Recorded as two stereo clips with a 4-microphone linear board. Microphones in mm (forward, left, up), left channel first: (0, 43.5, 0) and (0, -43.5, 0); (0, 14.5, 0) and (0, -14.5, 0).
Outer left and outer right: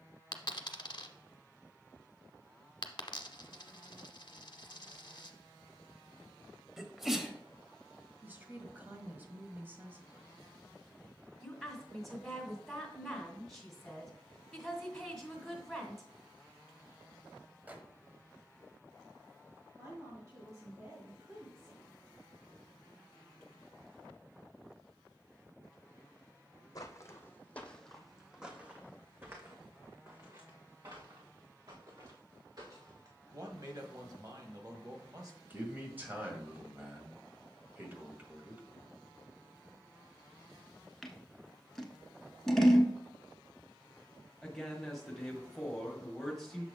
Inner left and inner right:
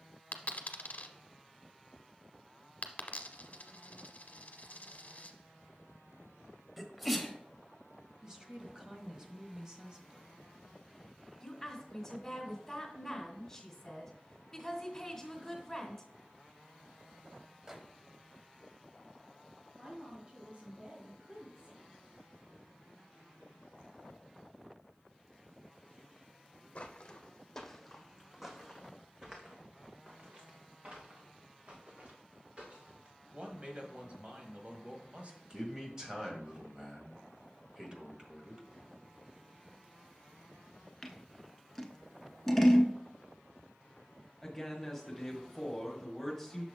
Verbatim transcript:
This trait of kindness moved me sensibly. You asked me to bear with that man, she said, because he paid you a good rent. My molecules in bed couldn't see. One made up one's mind, the Lord Wolf must. Give me time, little man, Hato retorted. Again, as the day before, the words seemed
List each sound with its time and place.
0.3 s a dropped coin: 60° left (ahead or behind), 0.7 m
6.8 s a sneeze: 5° right (ahead or behind), 1.0 m
8.2 s a woman speaking: 20° right (ahead or behind), 1.3 m
11.4 s a woman speaking: 5° left (ahead or behind), 1.9 m
17.7 s a microwave: 20° right (ahead or behind), 1.0 m
19.8 s a woman speaking: 40° right (ahead or behind), 1.8 m
26.8 s footsteps: 40° left (ahead or behind), 1.0 m; by 33.1 s 55° right (ahead or behind), 3 m
33.3 s a man speaking: 45° right (ahead or behind), 1.2 m
35.5 s a man speaking: 25° right (ahead or behind), 1.8 m
41.0 s scissors: 5° left (ahead or behind), 0.8 m
44.4 s a man speaking: 5° left (ahead or behind), 1.2 m